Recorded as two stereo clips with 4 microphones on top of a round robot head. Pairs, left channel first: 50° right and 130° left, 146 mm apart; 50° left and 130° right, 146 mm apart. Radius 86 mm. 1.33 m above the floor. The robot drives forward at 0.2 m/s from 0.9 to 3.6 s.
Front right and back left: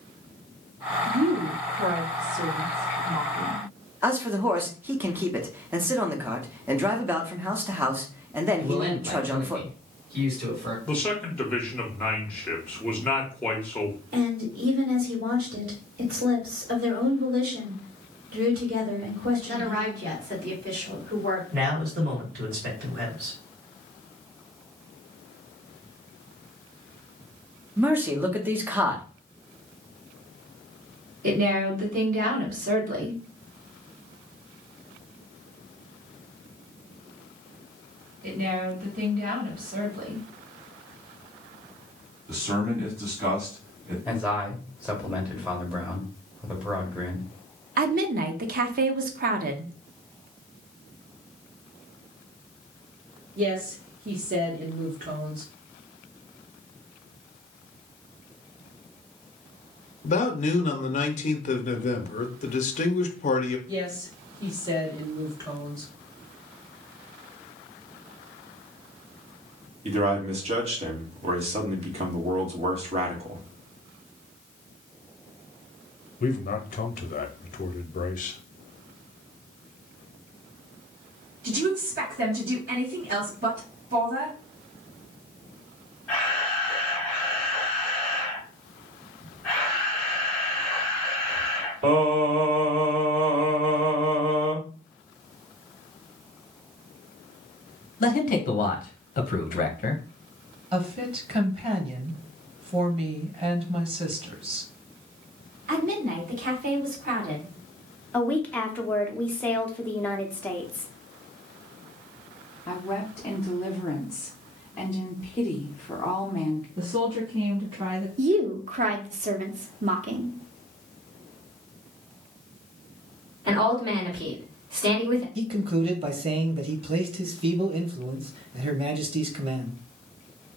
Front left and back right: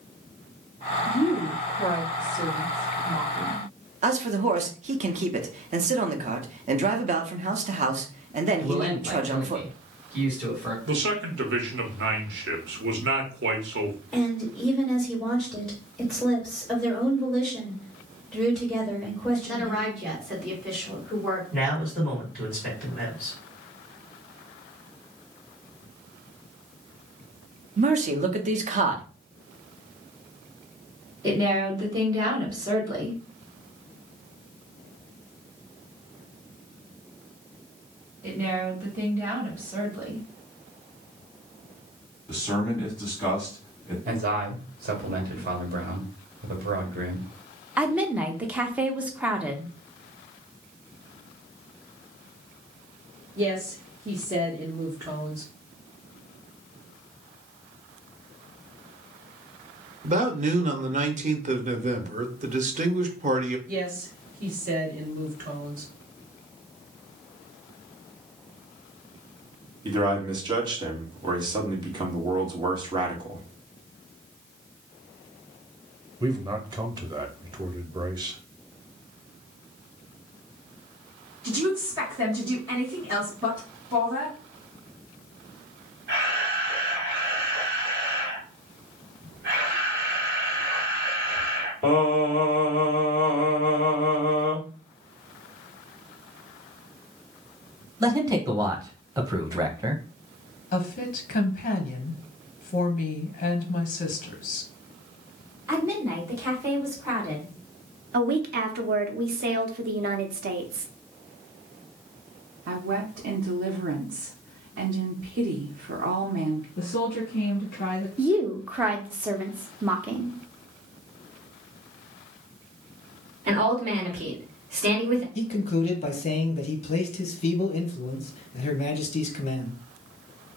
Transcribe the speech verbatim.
You, cried servants, mocking. As for the horse, he can keep it, and sit on the cart, and drive about from house to house, and then he will trudge on foot. He used to affirm. The second division of nine ships was not quite so... And even as he watched it, its lips, of their own volition, drew together and questioned. Not arrived yet, said the official, who worked. Now is the moment to inspect the webs. Mercy, look at these cod. It narrowed the thing down absurdly. It narrowed the thing down absurdly. The sermon is discussed. As I, supplemented Father Brown, with a broad grin. At midnight, the cafe was crowded. Yes, he said in moved tones. About noon on the nineteenth of November, the distinguished party of... Yes, he said in moved tones. Either I've misjudged him, or he's suddenly become the world's worst radical. We've not come to that, retorted Bryce. Did you expect them to do anything else but bother? Uh... Let him take the watch, approved Rector. A fit companion for me and my sisters. At midnight, the cafe was crowded. A week afterward, we sailed for the United States. I wept in deliverance and in pity for all men. The soldier came to try the... You, cried the servants, mocking. An old man appeared, standing with him. He concluded by saying that he placed his feeble influence at Her Majesty's command.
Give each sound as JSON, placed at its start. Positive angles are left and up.
{"t": 1.1, "sound": "a woman speaking", "azimuth_deg": 105, "distance_m": 1.0}
{"t": 4.0, "sound": "a man speaking", "azimuth_deg": -155, "distance_m": 0.6}
{"t": 8.6, "sound": "a man speaking", "azimuth_deg": 150, "distance_m": 1.7}
{"t": 10.9, "sound": "a man speaking", "azimuth_deg": -135, "distance_m": 0.8}
{"t": 14.1, "sound": "a woman speaking", "azimuth_deg": 140, "distance_m": 1.7}
{"t": 19.4, "sound": "a woman speaking", "azimuth_deg": 145, "distance_m": 1.6}
{"t": 21.5, "sound": "a man speaking", "azimuth_deg": 145, "distance_m": 1.7}
{"t": 27.8, "sound": "a man speaking", "azimuth_deg": -155, "distance_m": 0.7}
{"t": 31.2, "sound": "a woman speaking", "azimuth_deg": 165, "distance_m": 1.1}
{"t": 38.2, "sound": "a woman speaking", "azimuth_deg": 155, "distance_m": 1.5}
{"t": 42.3, "sound": "a man speaking", "azimuth_deg": 135, "distance_m": 1.7}
{"t": 44.0, "sound": "a man speaking", "azimuth_deg": -150, "distance_m": 1.2}
{"t": 47.8, "sound": "a woman speaking", "azimuth_deg": 150, "distance_m": 0.6}
{"t": 53.4, "sound": "a woman speaking", "azimuth_deg": 160, "distance_m": 0.7}
{"t": 60.0, "sound": "a man speaking", "azimuth_deg": -90, "distance_m": 0.6}
{"t": 63.7, "sound": "a woman speaking", "azimuth_deg": -165, "distance_m": 1.2}
{"t": 69.8, "sound": "a man speaking", "azimuth_deg": 170, "distance_m": 1.0}
{"t": 76.2, "sound": "a man speaking", "azimuth_deg": -70, "distance_m": 0.7}
{"t": 81.4, "sound": "a woman speaking", "azimuth_deg": 165, "distance_m": 1.4}
{"t": 86.1, "sound": "a camera shutter", "azimuth_deg": -135, "distance_m": 1.4}
{"t": 91.8, "sound": "singing", "azimuth_deg": 150, "distance_m": 1.6}
{"t": 98.0, "sound": "a man speaking", "azimuth_deg": -65, "distance_m": 0.8}
{"t": 100.7, "sound": "a woman speaking", "azimuth_deg": 80, "distance_m": 0.7}
{"t": 105.7, "sound": "a woman speaking", "azimuth_deg": 160, "distance_m": 1.2}
{"t": 108.1, "sound": "a woman speaking", "azimuth_deg": -130, "distance_m": 0.6}
{"t": 112.7, "sound": "a woman speaking", "azimuth_deg": -125, "distance_m": 0.6}
{"t": 116.8, "sound": "a woman speaking", "azimuth_deg": 70, "distance_m": 0.7}
{"t": 118.2, "sound": "a woman speaking", "azimuth_deg": 155, "distance_m": 0.7}
{"t": 123.5, "sound": "a woman speaking", "azimuth_deg": -175, "distance_m": 1.1}
{"t": 125.3, "sound": "a man speaking", "azimuth_deg": 85, "distance_m": 0.8}